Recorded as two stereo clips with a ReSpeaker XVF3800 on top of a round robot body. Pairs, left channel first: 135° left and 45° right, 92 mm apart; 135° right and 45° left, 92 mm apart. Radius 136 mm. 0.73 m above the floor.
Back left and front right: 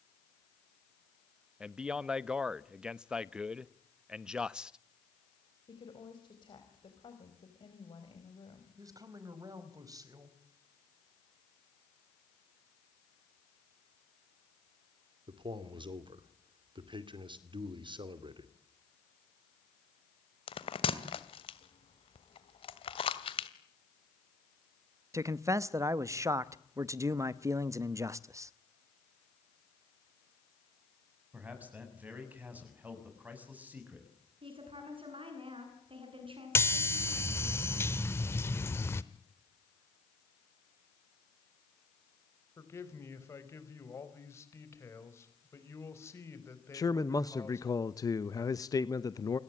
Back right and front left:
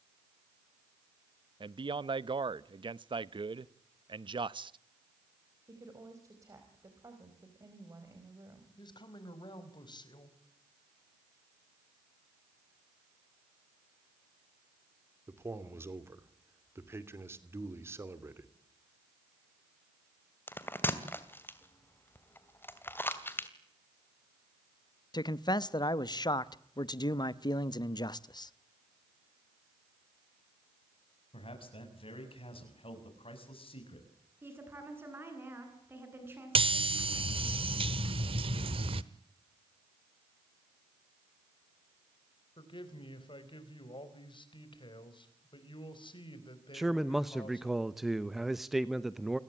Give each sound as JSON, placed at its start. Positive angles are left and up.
{"t": 1.6, "sound": "a man speaking", "azimuth_deg": 35, "distance_m": 1.0}
{"t": 5.7, "sound": "a woman speaking", "azimuth_deg": 100, "distance_m": 5.0}
{"t": 8.8, "sound": "a woman speaking", "azimuth_deg": -95, "distance_m": 4.5}
{"t": 15.3, "sound": "a man speaking", "azimuth_deg": -15, "distance_m": 2.5}
{"t": 20.5, "sound": "a bell", "azimuth_deg": 155, "distance_m": 2.5}
{"t": 25.1, "sound": "a man speaking", "azimuth_deg": -100, "distance_m": 1.0}
{"t": 31.3, "sound": "a man speaking", "azimuth_deg": -120, "distance_m": 7.5}
{"t": 34.4, "sound": "a woman speaking", "azimuth_deg": -20, "distance_m": 9.0}
{"t": 36.5, "sound": "a chime", "azimuth_deg": 70, "distance_m": 0.8}
{"t": 42.6, "sound": "a man speaking", "azimuth_deg": -165, "distance_m": 4.5}
{"t": 46.7, "sound": "a man speaking", "azimuth_deg": 130, "distance_m": 1.1}